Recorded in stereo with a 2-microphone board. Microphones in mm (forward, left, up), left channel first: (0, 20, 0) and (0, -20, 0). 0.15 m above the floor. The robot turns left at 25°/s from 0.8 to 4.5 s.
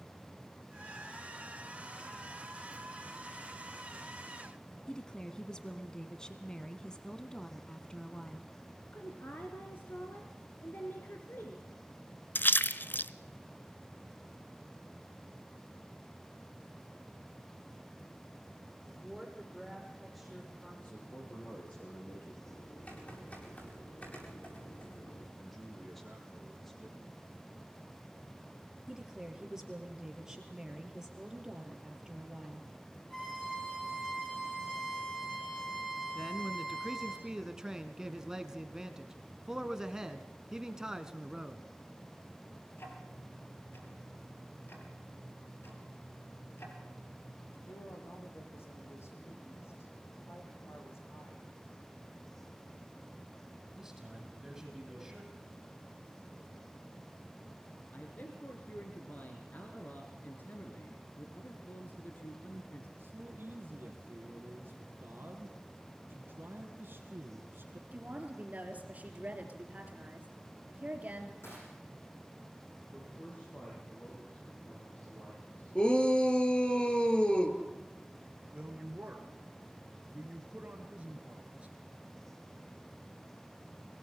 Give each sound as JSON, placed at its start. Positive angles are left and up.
{"t": 4.9, "sound": "a woman speaking", "side_deg": 20, "distance_m": 1.2}
{"t": 8.9, "sound": "a woman speaking", "side_deg": 55, "distance_m": 2.0}
{"t": 12.3, "sound": "a splash", "side_deg": 55, "distance_m": 0.6}
{"t": 18.8, "sound": "a woman speaking", "side_deg": 5, "distance_m": 7.0}
{"t": 20.8, "sound": "a man speaking", "side_deg": 45, "distance_m": 4.5}
{"t": 22.5, "sound": "typing on a keyboard", "side_deg": 35, "distance_m": 8.5}
{"t": 25.4, "sound": "a man speaking", "side_deg": 5, "distance_m": 5.0}
{"t": 28.9, "sound": "a woman speaking", "side_deg": -15, "distance_m": 4.0}
{"t": 33.1, "sound": "a violin", "side_deg": 20, "distance_m": 10.0}
{"t": 36.1, "sound": "a man speaking", "side_deg": -15, "distance_m": 1.3}
{"t": 42.8, "sound": "ticking", "side_deg": 65, "distance_m": 4.0}
{"t": 47.7, "sound": "a woman speaking", "side_deg": 80, "distance_m": 6.5}
{"t": 53.8, "sound": "a man speaking", "side_deg": -5, "distance_m": 6.0}
{"t": 57.9, "sound": "a man speaking", "side_deg": 45, "distance_m": 2.0}
{"t": 63.0, "sound": "a man speaking", "side_deg": -65, "distance_m": 5.0}
{"t": 67.9, "sound": "a woman speaking", "side_deg": -35, "distance_m": 3.5}
{"t": 71.4, "sound": "crushing", "side_deg": 75, "distance_m": 8.0}
{"t": 72.9, "sound": "a man speaking", "side_deg": 45, "distance_m": 8.5}
{"t": 75.8, "sound": "a shout", "side_deg": 25, "distance_m": 3.0}
{"t": 78.5, "sound": "a woman speaking", "side_deg": -30, "distance_m": 3.0}